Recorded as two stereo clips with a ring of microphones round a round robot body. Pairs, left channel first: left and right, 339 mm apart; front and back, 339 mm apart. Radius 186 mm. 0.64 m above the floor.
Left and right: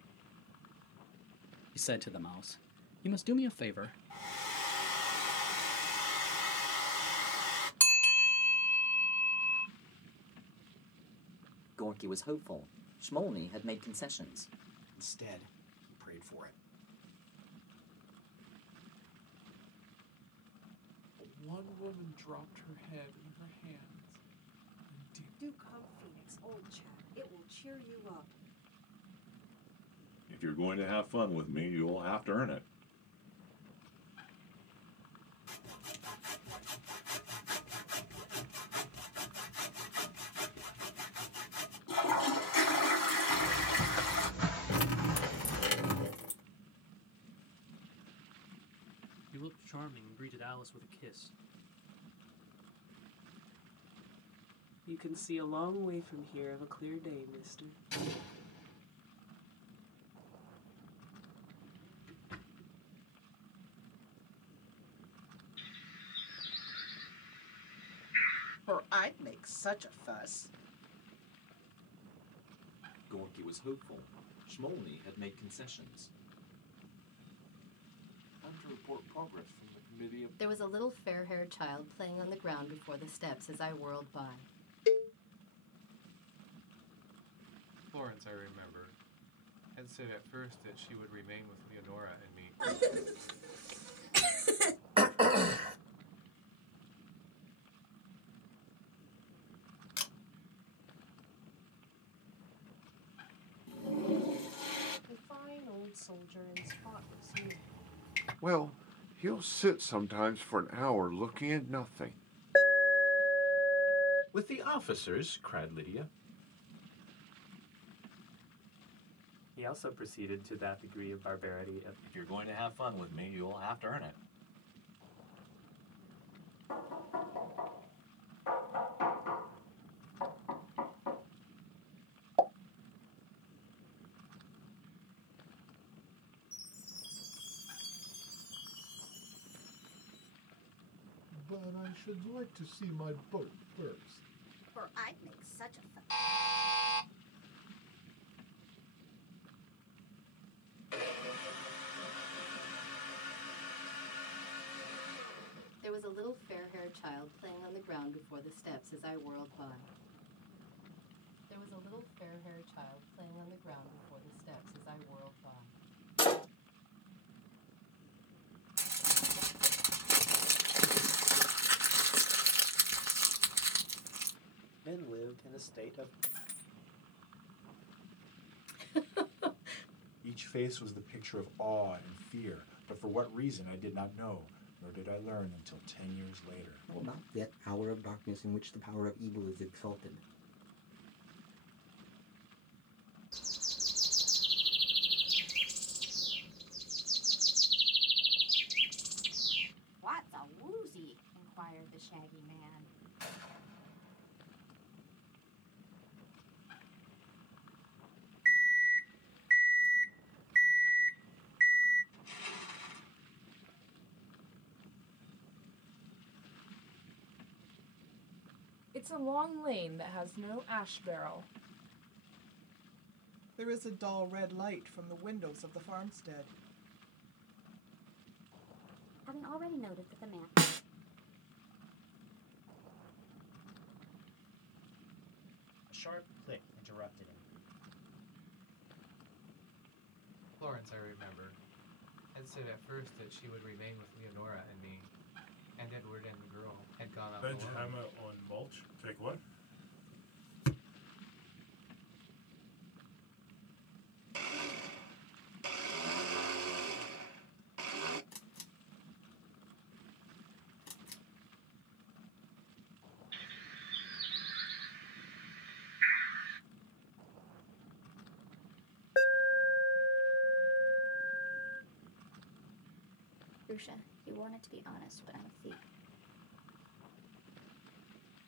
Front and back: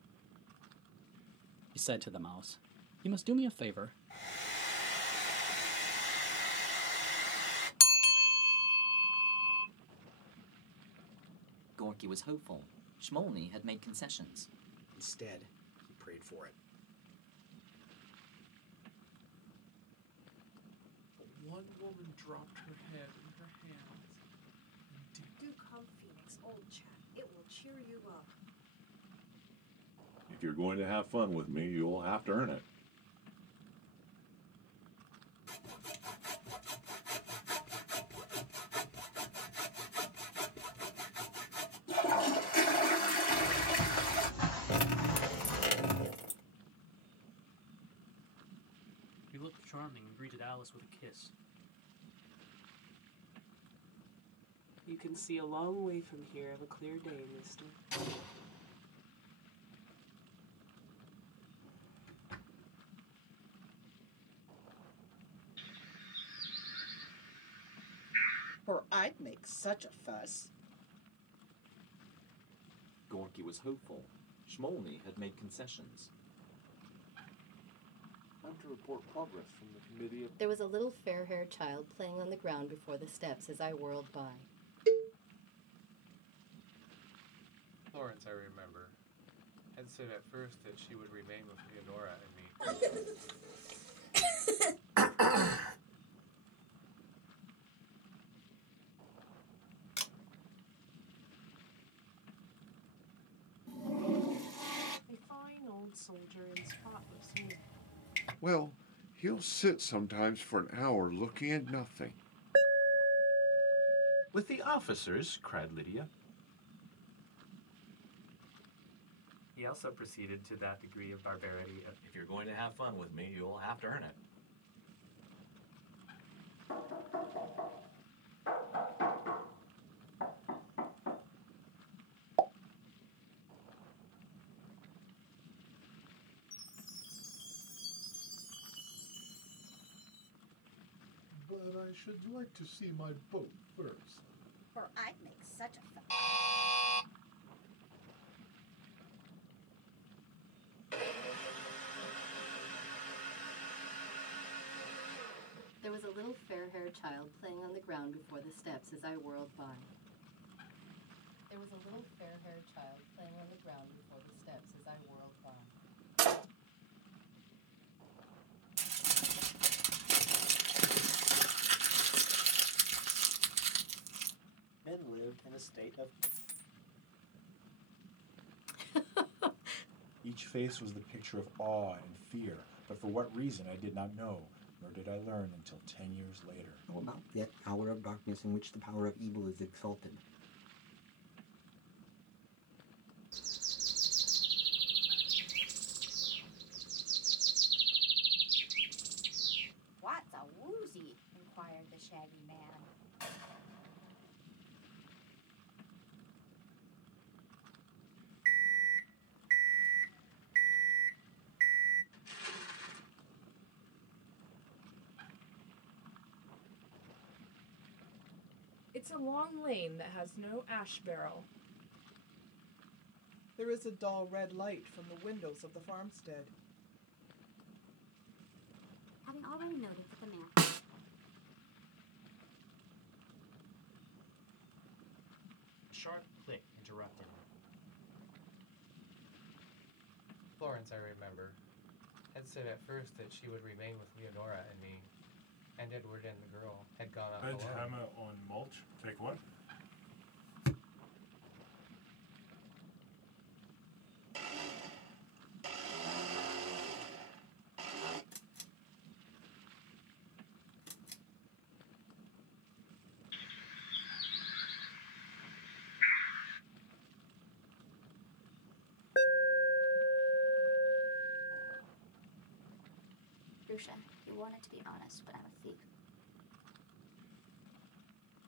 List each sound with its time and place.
1.8 s a man speaking: 120° left, 0.5 m
4.1 s a hair dryer: 60° left, 2 m
7.8 s a bell: 5° left, 0.7 m
11.8 s a man speaking: 170° left, 1.0 m
14.9 s a man speaking: 60° left, 1.7 m
21.2 s a woman speaking: 55° left, 2.5 m
25.4 s a woman speaking: 30° left, 3.5 m
30.3 s a man speaking: 110° left, 0.9 m
35.5 s sawing: 55° left, 1.7 m
41.9 s a toilet flushing: 65° left, 2 m
43.3 s footsteps: 35° left, 3 m; by 45.7 s 15° left, 1.8 m
44.7 s dripping: 35° left, 2.5 m
49.3 s a man speaking: 40° left, 3 m
54.9 s a woman speaking: 35° left, 3.5 m
57.9 s an explosion: 25° left, 2.5 m
61.6 s a drawer: 30° left, 2.5 m
65.6 s a bird: 45° left, 2.5 m
68.7 s a woman speaking: 65° left, 1.0 m
73.1 s a man speaking: 50° left, 1.5 m
78.4 s a man speaking: 65° left, 1.2 m
80.4 s a woman speaking: 120° left, 1.2 m
84.9 s a cowbell: 110° left, 0.5 m
87.9 s a man speaking: 130° right, 1.3 m
92.6 s a cough: 120° right, 1.1 m
95.0 s throat clearing: 155° right, 1.4 m
100.0 s a camera shutter: 70° left, 1.4 m
103.7 s a toilet flushing: 80° left, 1.5 m
105.1 s a woman speaking: 35° left, 3.5 m
106.6 s dripping: 20° left, 3.5 m
108.4 s a man speaking: 10° right, 0.5 m
112.5 s an alarm: 170° left, 1.2 m
114.3 s a man speaking: 40° left, 1.9 m
119.6 s a man speaking: 40° left, 3.5 m
122.0 s a man speaking: 35° left, 3.5 m
126.7 s knocking: 55° left, 0.9 m
132.4 s a pop: 165° right, 1.2 m
136.5 s a chime: 25° left, 3 m
141.3 s a man speaking: 25° left, 3.5 m
144.8 s a woman speaking: 60° left, 2.5 m
146.1 s a buzzer: 60° left, 1.0 m
150.9 s a blender: 65° left, 1.8 m
155.8 s a woman speaking: 45° left, 4 m
161.5 s a woman speaking: 25° left, 4 m
166.2 s a door slam: 165° left, 1.1 m
168.8 s crumpling: 160° right, 0.9 m
174.8 s a man speaking: 25° left, 3.5 m
176.2 s a dropped coin: 30° left, 2 m
178.7 s a giggle: 30° left, 0.6 m
180.2 s a man speaking: 100° left, 1.3 m
186.9 s a man speaking: 25° left, 1.1 m
193.3 s a bird: 175° left, 1.3 m
200.0 s a woman speaking: 45° left, 3 m
203.2 s a gunshot: 25° left, 2 m
208.4 s an alarm clock: 150° right, 1.0 m
212.1 s crushing: 45° left, 3.5 m
218.9 s a woman speaking: 30° right, 1.0 m
223.6 s a woman speaking: 55° right, 0.7 m
229.3 s a woman speaking: 10° right, 0.8 m
230.6 s a snare drum: 140° right, 0.6 m
235.9 s a man speaking: 40° left, 3 m
240.6 s a man speaking: 45° left, 2.5 m
247.4 s hammering: 50° left, 3 m
254.3 s a blender: 115° right, 1.2 m
258.3 s a camera shutter: 60° left, 2 m
263.3 s a bird: 30° right, 0.5 m
269.2 s an alarm: 60° left, 0.8 m
273.7 s a woman speaking: 15° left, 1.8 m